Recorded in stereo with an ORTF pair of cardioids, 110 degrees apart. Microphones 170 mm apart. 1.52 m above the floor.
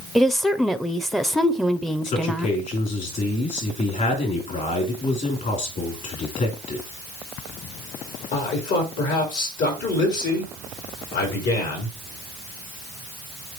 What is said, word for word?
It is certain, at least, that some human beings do not. Such occasions as these, if he had any pride, it was impossible to detect it. I thought perhaps Doctor Livesey, I began.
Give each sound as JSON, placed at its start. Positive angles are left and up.
{"t": 0.1, "sound": "a woman speaking", "azimuth_deg": 0, "distance_m": 0.6}
{"t": 2.0, "sound": "a man speaking", "azimuth_deg": 50, "distance_m": 3.5}
{"t": 8.3, "sound": "a man speaking", "azimuth_deg": 65, "distance_m": 4.0}